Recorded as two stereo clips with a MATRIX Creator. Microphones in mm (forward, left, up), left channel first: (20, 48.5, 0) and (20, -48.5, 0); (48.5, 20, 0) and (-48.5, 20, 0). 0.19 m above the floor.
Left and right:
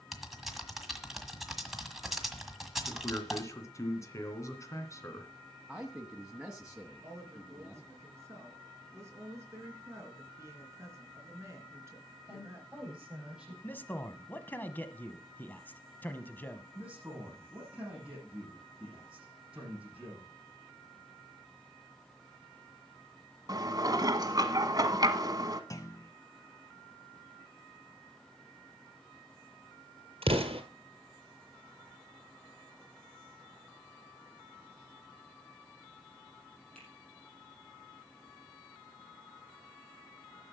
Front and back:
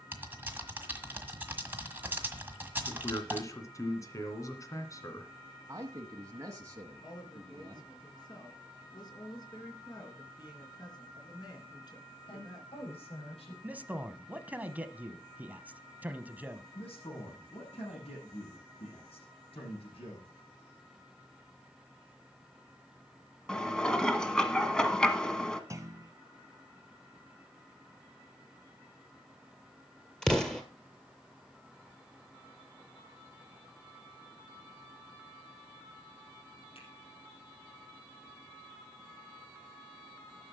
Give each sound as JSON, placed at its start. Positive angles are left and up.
{"t": 0.1, "sound": "typing on a keyboard", "azimuth_deg": -170, "distance_m": 1.6}
{"t": 2.9, "sound": "a man speaking", "azimuth_deg": 45, "distance_m": 2.0}
{"t": 5.7, "sound": "a man speaking", "azimuth_deg": -160, "distance_m": 1.1}
{"t": 7.0, "sound": "a woman speaking", "azimuth_deg": -35, "distance_m": 3.0}
{"t": 12.3, "sound": "a woman speaking", "azimuth_deg": -5, "distance_m": 8.0}
{"t": 13.6, "sound": "a man speaking", "azimuth_deg": 130, "distance_m": 1.0}
{"t": 16.8, "sound": "a man speaking", "azimuth_deg": -10, "distance_m": 8.5}
{"t": 23.5, "sound": "dishes clattering", "azimuth_deg": -80, "distance_m": 1.1}
{"t": 25.7, "sound": "a clunk", "azimuth_deg": 135, "distance_m": 1.1}
{"t": 30.2, "sound": "an explosion", "azimuth_deg": -85, "distance_m": 1.6}
{"t": 36.8, "sound": "a finger snap", "azimuth_deg": 10, "distance_m": 5.0}